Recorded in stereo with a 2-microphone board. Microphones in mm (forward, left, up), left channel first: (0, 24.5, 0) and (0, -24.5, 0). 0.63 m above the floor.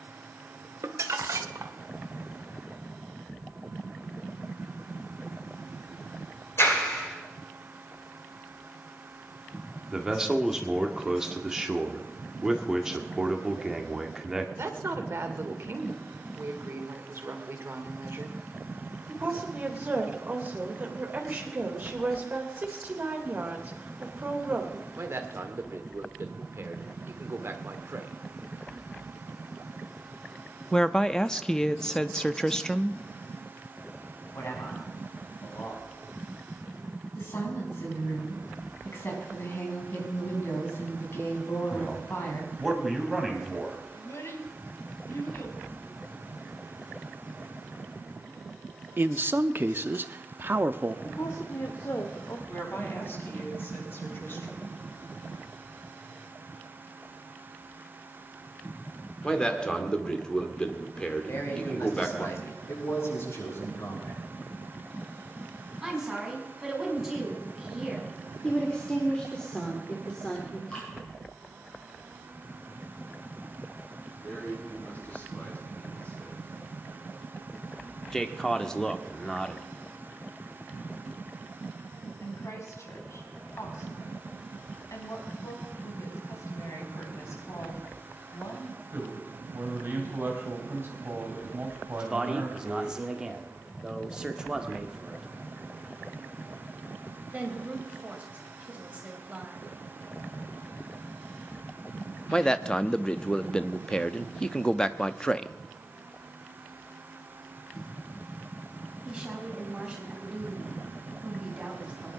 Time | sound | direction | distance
0.8 | crumpling | 75° right (ahead or behind) | 1.0 m
6.6 | a clap | 60° left (ahead or behind) | 8.5 m
9.9 | a man speaking | 10° right (ahead or behind) | 1.9 m
14.6 | a woman speaking | 55° right (ahead or behind) | 2 m
19.1 | a woman speaking | 35° right (ahead or behind) | 3 m
25.0 | a man speaking | 55° right (ahead or behind) | 1.8 m
30.7 | a woman speaking | 15° left (ahead or behind) | 0.5 m
34.3 | a man speaking | 80° left | 5 m
37.1 | a woman speaking | 50° left (ahead or behind) | 5 m
41.7 | a man speaking | centre (ahead or behind) | 4 m
43.9 | a child speaking | 65° left (ahead or behind) | 2.5 m
49.0 | a man speaking | 45° right (ahead or behind) | 0.8 m
51.0 | a woman speaking | 70° left (ahead or behind) | 1.5 m
52.5 | a woman speaking | 50° left (ahead or behind) | 6 m
59.2 | a man speaking | 20° left (ahead or behind) | 2 m
61.3 | a man speaking | 70° left (ahead or behind) | 4.5 m
62.7 | a man speaking | 65° left (ahead or behind) | 8.5 m
65.8 | a woman speaking | 10° right (ahead or behind) | 5.5 m
68.4 | a woman speaking | 20° left (ahead or behind) | 2 m
70.7 | dripping | 20° left (ahead or behind) | 9 m
74.2 | a man speaking | 35° left (ahead or behind) | 6 m
78.1 | a man speaking | 10° left (ahead or behind) | 1.2 m
82.2 | a woman speaking | 80° left | 4.5 m
88.9 | a man speaking | 40° right (ahead or behind) | 3.5 m
92.0 | a man speaking | 15° right (ahead or behind) | 1.7 m
97.3 | a woman speaking | 30° right (ahead or behind) | 3.5 m
102.3 | a man speaking | 15° left (ahead or behind) | 0.5 m
109.0 | a woman speaking | 20° right (ahead or behind) | 5 m